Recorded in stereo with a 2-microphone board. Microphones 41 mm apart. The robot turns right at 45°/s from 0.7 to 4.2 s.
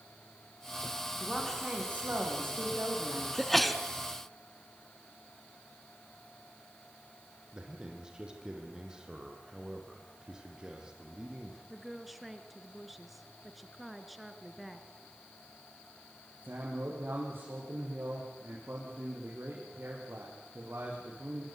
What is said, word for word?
Rock tank flow switch over. The heading is just giving me serve, however, to suggest the leading... The girl shrank to the bushes, but she cried sharply back. Sam rode down the sloping hill and plunged into the great pear flat that lies between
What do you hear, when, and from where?
1.2 s a woman speaking: 175° right, 8.5 m; by 3.5 s 75° right, 8.5 m
3.4 s a sneeze: 5° left (ahead or behind), 1.2 m; by 3.8 s centre (ahead or behind), 1.2 m
7.5 s a man speaking: 20° right (ahead or behind), 4.5 m
11.7 s a woman speaking: centre (ahead or behind), 2 m
16.4 s a man speaking: 60° right (ahead or behind), 5.5 m